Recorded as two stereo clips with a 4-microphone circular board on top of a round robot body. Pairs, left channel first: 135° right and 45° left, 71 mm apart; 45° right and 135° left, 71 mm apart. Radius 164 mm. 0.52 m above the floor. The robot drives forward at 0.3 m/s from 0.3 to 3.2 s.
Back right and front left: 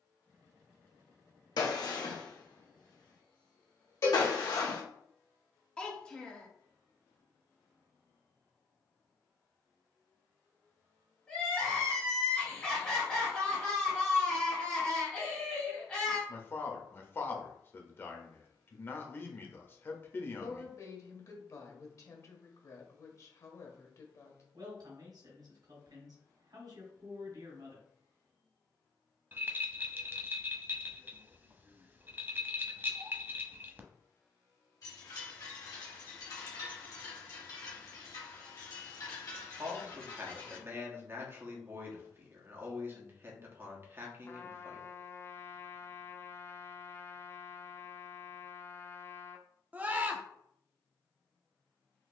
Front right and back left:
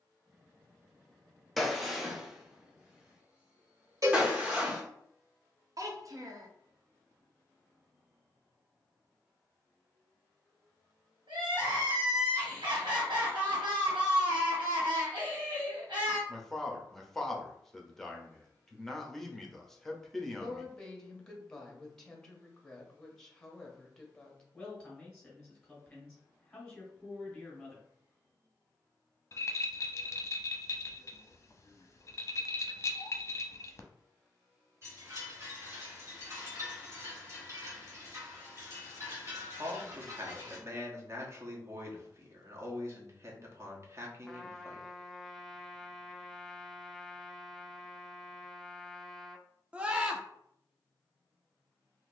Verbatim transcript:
Enter. My father, my father, said the dying man, do not leave me thus. Have pity on Laura me. bade him goodbye with tender regret, which, however, did but... Well, Tommy, said Missus Clubpins, how's your poor dear mother? Paul was habit that man is naturally void of fear and always intent upon attacking and fighting.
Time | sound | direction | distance
1.6 | a gunshot | 135° right | 0.9 m
4.0 | a cowbell | 175° left | 1.6 m
5.8 | a child speaking | 150° left | 1.0 m
11.3 | crying | 150° left | 1.6 m
16.3 | a man speaking | 125° right | 1.0 m
20.3 | a woman speaking | 125° right | 1.2 m
24.5 | a man speaking | 40° left | 1.8 m
29.3 | a rattle | 10° right | 0.8 m
34.8 | a chime | 175° right | 2 m
39.6 | a man speaking | 95° left | 1.3 m
44.3 | a trumpet | 130° right | 0.6 m
49.7 | a scream | 80° left | 0.7 m